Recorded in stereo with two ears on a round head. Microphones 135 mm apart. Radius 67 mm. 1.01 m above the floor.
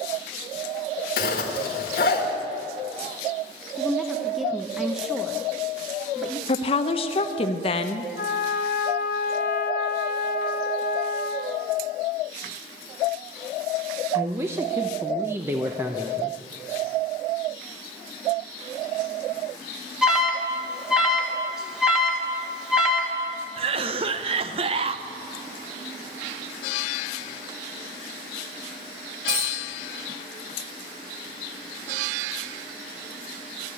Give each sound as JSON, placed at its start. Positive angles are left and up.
{"t": 1.2, "sound": "a zipper", "side_deg": 65, "distance_m": 1.6}
{"t": 3.8, "sound": "a woman speaking", "side_deg": 0, "distance_m": 0.7}
{"t": 6.5, "sound": "a woman speaking", "side_deg": 40, "distance_m": 0.7}
{"t": 8.2, "sound": "a trumpet", "side_deg": 65, "distance_m": 1.5}
{"t": 14.1, "sound": "a man speaking", "side_deg": -15, "distance_m": 0.6}
{"t": 20.0, "sound": "an alarm", "side_deg": -5, "distance_m": 1.5}
{"t": 23.6, "sound": "a cough", "side_deg": -35, "distance_m": 0.6}
{"t": 29.3, "sound": "a dropped coin", "side_deg": -45, "distance_m": 6.0}